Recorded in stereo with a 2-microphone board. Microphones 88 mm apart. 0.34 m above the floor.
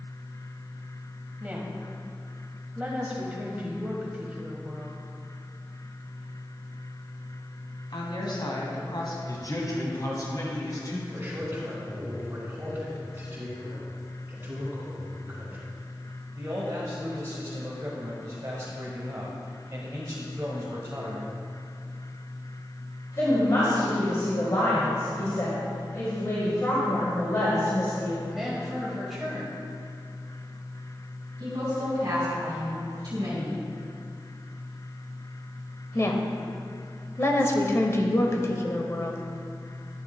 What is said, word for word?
Now, let us return to your particular world. On their side of the cross, the judgment consequently is to... For a short time, we will remain halted in Tijinghua until the court will be conjured. The old absolutist system of government was fast breaking up, and ancient thrones were tottering. Then we must keep a single alliance, he said, if Lady Throckmorton will let us miss the... Manfred of return. People still pass by him, too many. Now, let us return to your particular world.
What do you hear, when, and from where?
1.4 s a woman speaking: 20° right (ahead or behind), 1.8 m
7.9 s a woman speaking: 65° left (ahead or behind), 2 m
9.3 s a man speaking: 45° left (ahead or behind), 2.5 m
11.1 s a man speaking: 25° right (ahead or behind), 3.5 m
16.4 s a man speaking: 35° right (ahead or behind), 1.2 m
23.2 s a woman speaking: 40° left (ahead or behind), 1.9 m
28.3 s a woman speaking: 5° right (ahead or behind), 1.5 m
31.4 s a woman speaking: 55° right (ahead or behind), 2.5 m
36.0 s a woman speaking: 35° left (ahead or behind), 1.0 m